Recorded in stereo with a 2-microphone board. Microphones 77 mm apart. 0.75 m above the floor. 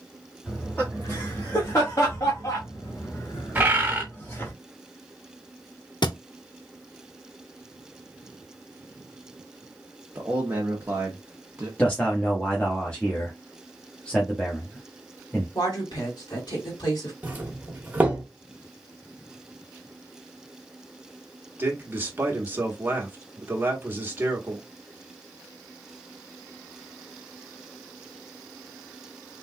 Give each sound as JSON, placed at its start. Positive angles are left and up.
{"t": 0.5, "sound": "laughter", "side_deg": 30, "distance_m": 1.6}
{"t": 3.5, "sound": "a bird", "side_deg": -20, "distance_m": 1.1}
{"t": 6.0, "sound": "a thud", "side_deg": 70, "distance_m": 0.5}
{"t": 10.2, "sound": "a man speaking", "side_deg": -20, "distance_m": 0.9}
{"t": 11.8, "sound": "a man speaking", "side_deg": 15, "distance_m": 0.9}
{"t": 15.6, "sound": "a woman speaking", "side_deg": 65, "distance_m": 2.5}
{"t": 17.2, "sound": "a doorbell", "side_deg": -20, "distance_m": 1.1}
{"t": 21.6, "sound": "a man speaking", "side_deg": -25, "distance_m": 1.1}